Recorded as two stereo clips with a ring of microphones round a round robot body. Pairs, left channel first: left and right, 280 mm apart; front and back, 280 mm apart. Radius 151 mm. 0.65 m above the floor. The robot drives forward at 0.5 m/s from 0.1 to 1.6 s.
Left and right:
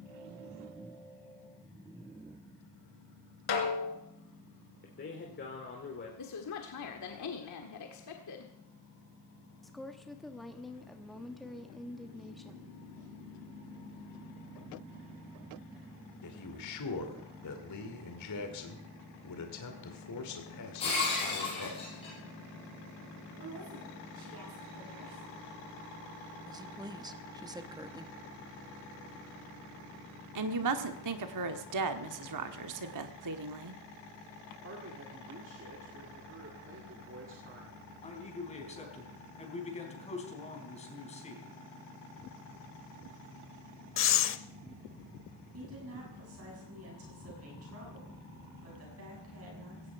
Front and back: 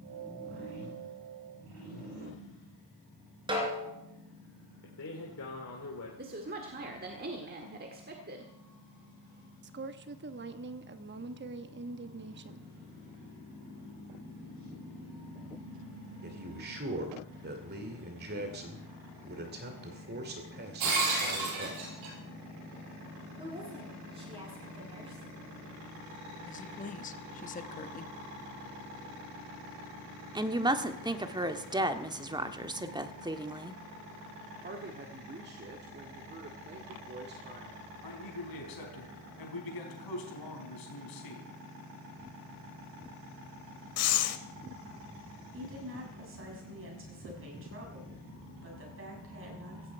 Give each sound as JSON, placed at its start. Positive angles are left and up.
{"t": 3.5, "sound": "a snare drum", "azimuth_deg": 105, "distance_m": 3.0}
{"t": 4.8, "sound": "a man speaking", "azimuth_deg": 40, "distance_m": 2.5}
{"t": 6.2, "sound": "a woman speaking", "azimuth_deg": 120, "distance_m": 1.5}
{"t": 9.6, "sound": "a woman speaking", "azimuth_deg": 180, "distance_m": 1.0}
{"t": 16.2, "sound": "a man speaking", "azimuth_deg": 120, "distance_m": 2.0}
{"t": 20.8, "sound": "breaking glass", "azimuth_deg": 165, "distance_m": 5.5}
{"t": 23.4, "sound": "a woman speaking", "azimuth_deg": -110, "distance_m": 7.0}
{"t": 26.5, "sound": "a woman speaking", "azimuth_deg": -30, "distance_m": 1.0}
{"t": 30.4, "sound": "a woman speaking", "azimuth_deg": -105, "distance_m": 1.3}
{"t": 34.6, "sound": "a man speaking", "azimuth_deg": -135, "distance_m": 2.0}
{"t": 38.0, "sound": "a man speaking", "azimuth_deg": 25, "distance_m": 4.5}
{"t": 44.0, "sound": "breathing", "azimuth_deg": 45, "distance_m": 0.9}
{"t": 45.5, "sound": "a woman speaking", "azimuth_deg": -135, "distance_m": 6.0}